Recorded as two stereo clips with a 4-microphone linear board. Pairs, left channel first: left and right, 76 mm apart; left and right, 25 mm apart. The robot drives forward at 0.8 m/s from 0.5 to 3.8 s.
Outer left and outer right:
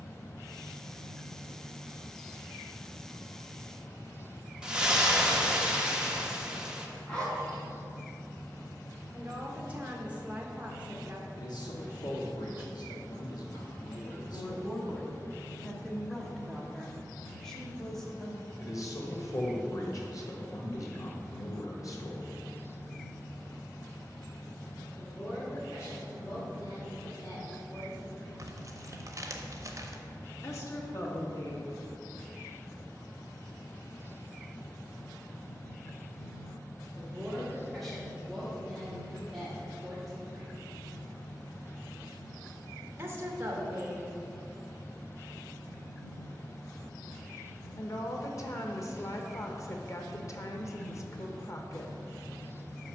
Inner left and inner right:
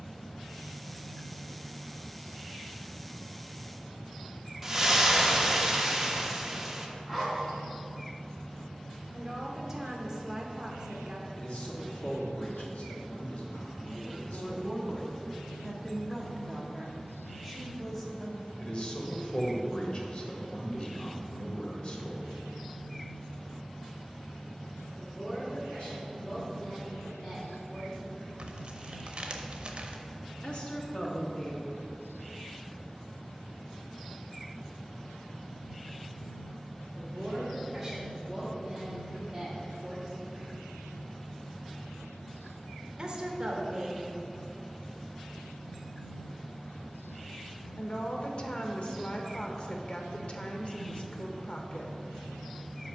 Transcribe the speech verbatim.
And all the time the sly fox had gathered is so full of riches that one does not need it. Lord Loring had been right about her. She was a... It is so full of riches that one does not know where to store it. The Lord refresheth both morning and bed according to the promise. Esther thought of Gabriel. The Lord refresheth both men and bed according to the promise. Esther thought of Gabriel. And all the time the sly fox had got the Times in his coat pocket.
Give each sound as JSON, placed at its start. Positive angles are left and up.
{"t": 4.6, "sound": "a splash", "side_deg": -10, "distance_m": 0.8}
{"t": 7.1, "sound": "a zipper", "side_deg": 15, "distance_m": 1.9}
{"t": 9.1, "sound": "a woman speaking", "side_deg": -15, "distance_m": 1.1}
{"t": 11.3, "sound": "a man speaking", "side_deg": 70, "distance_m": 1.7}
{"t": 14.3, "sound": "a woman speaking", "side_deg": 10, "distance_m": 1.2}
{"t": 18.6, "sound": "a man speaking", "side_deg": 50, "distance_m": 1.3}
{"t": 25.0, "sound": "a woman speaking", "side_deg": 50, "distance_m": 2.5}
{"t": 28.4, "sound": "tearing paper", "side_deg": -40, "distance_m": 0.7}
{"t": 30.4, "sound": "a woman speaking", "side_deg": 40, "distance_m": 1.1}
{"t": 37.0, "sound": "a woman speaking", "side_deg": 0, "distance_m": 1.7}
{"t": 43.0, "sound": "a woman speaking", "side_deg": -30, "distance_m": 1.1}
{"t": 47.8, "sound": "a woman speaking", "side_deg": 45, "distance_m": 0.9}